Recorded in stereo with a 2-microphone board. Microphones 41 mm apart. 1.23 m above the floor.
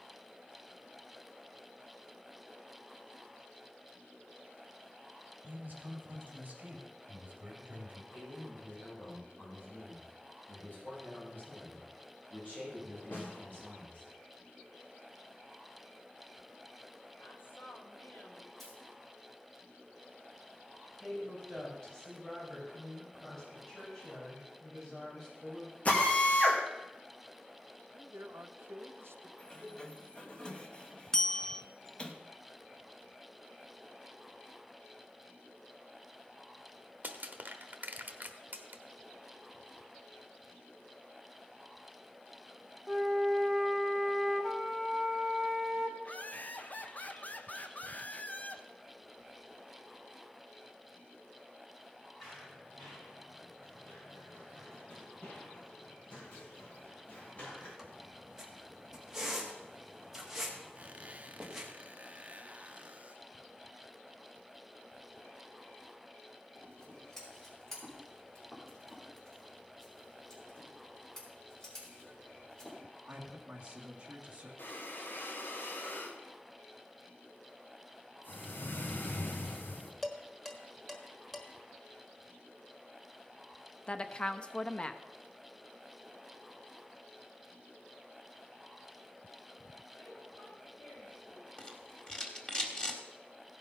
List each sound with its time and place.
5.4 s a man speaking: 40° right (ahead or behind), 3.5 m
8.1 s a man speaking: 50° left (ahead or behind), 5.5 m
13.1 s a snare drum: 65° left (ahead or behind), 3.5 m
17.2 s a woman speaking: 65° left (ahead or behind), 2 m
18.6 s a dropped coin: 5° left (ahead or behind), 4 m
21.0 s a woman speaking: 20° left (ahead or behind), 5 m
25.9 s a drill: 40° left (ahead or behind), 2 m
27.9 s a man speaking: 85° right, 0.7 m
29.4 s a sliding door: 25° left (ahead or behind), 1.1 m
31.1 s a bell: 15° left (ahead or behind), 0.6 m
37.0 s crushing: 45° right (ahead or behind), 1.0 m
42.9 s a flute: 5° left (ahead or behind), 0.9 m
46.0 s laughter: 45° left (ahead or behind), 0.9 m
52.2 s running footsteps: 25° left (ahead or behind), 5 m; by 57.7 s 45° left (ahead or behind), 7.5 m
57.8 s a squeak: 10° right (ahead or behind), 1.7 m
60.8 s a squeak: 35° right (ahead or behind), 0.7 m
66.5 s scissors: 15° left (ahead or behind), 4.5 m
73.1 s a man speaking: 30° right (ahead or behind), 1.7 m
74.6 s breathing: 60° left (ahead or behind), 1.1 m
80.0 s dishes clattering: 5° left (ahead or behind), 1.3 m
83.9 s a woman speaking: 25° left (ahead or behind), 0.7 m
90.0 s a woman speaking: 35° left (ahead or behind), 5 m
91.6 s a rattle: 25° left (ahead or behind), 1.7 m